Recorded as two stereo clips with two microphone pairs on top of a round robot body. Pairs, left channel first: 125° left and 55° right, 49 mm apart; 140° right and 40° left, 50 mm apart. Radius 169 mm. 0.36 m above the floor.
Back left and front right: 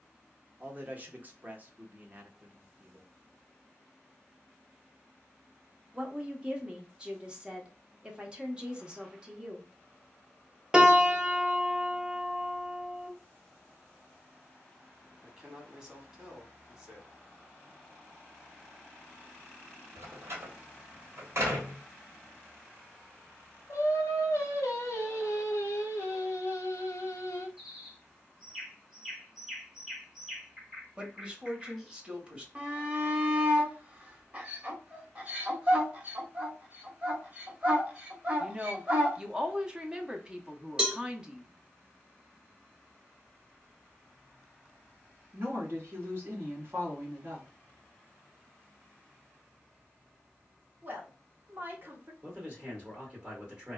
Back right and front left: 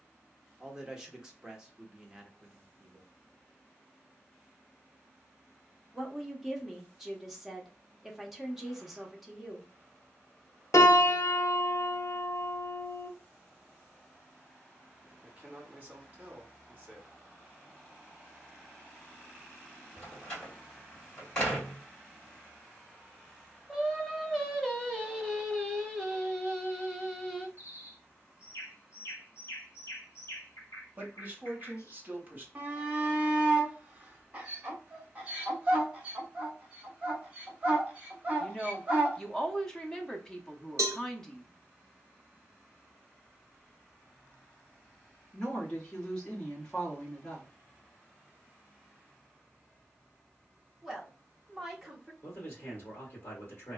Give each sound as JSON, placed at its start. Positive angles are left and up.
{"t": 0.6, "sound": "a man speaking", "azimuth_deg": -30, "distance_m": 1.0}
{"t": 5.9, "sound": "a woman speaking", "azimuth_deg": -35, "distance_m": 0.9}
{"t": 10.7, "sound": "a piano", "azimuth_deg": -125, "distance_m": 0.5}
{"t": 15.2, "sound": "a man speaking", "azimuth_deg": 0, "distance_m": 1.6}
{"t": 20.0, "sound": "a door slam", "azimuth_deg": -65, "distance_m": 1.7}
{"t": 23.7, "sound": "singing", "azimuth_deg": 135, "distance_m": 0.6}
{"t": 27.6, "sound": "a bird", "azimuth_deg": -135, "distance_m": 1.2}
{"t": 31.0, "sound": "a man speaking", "azimuth_deg": -5, "distance_m": 1.1}
{"t": 32.5, "sound": "a shout", "azimuth_deg": -15, "distance_m": 1.3}
{"t": 38.4, "sound": "a woman speaking", "azimuth_deg": -70, "distance_m": 0.8}
{"t": 40.8, "sound": "a cowbell", "azimuth_deg": 15, "distance_m": 0.5}
{"t": 45.3, "sound": "a woman speaking", "azimuth_deg": -65, "distance_m": 1.3}
{"t": 50.8, "sound": "a woman speaking", "azimuth_deg": -40, "distance_m": 1.1}
{"t": 52.2, "sound": "a man speaking", "azimuth_deg": -105, "distance_m": 1.5}